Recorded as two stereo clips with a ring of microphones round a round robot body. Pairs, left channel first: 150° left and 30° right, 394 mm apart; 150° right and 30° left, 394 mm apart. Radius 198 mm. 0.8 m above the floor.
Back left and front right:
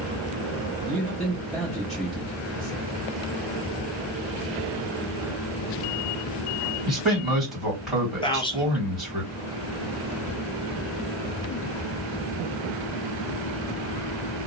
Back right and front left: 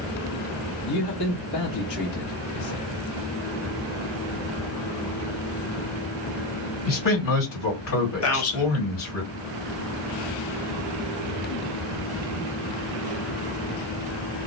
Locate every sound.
0.9 s a man speaking: 120° right, 0.9 m
6.9 s a man speaking: 120° right, 1.9 m
8.2 s a man speaking: 140° right, 0.7 m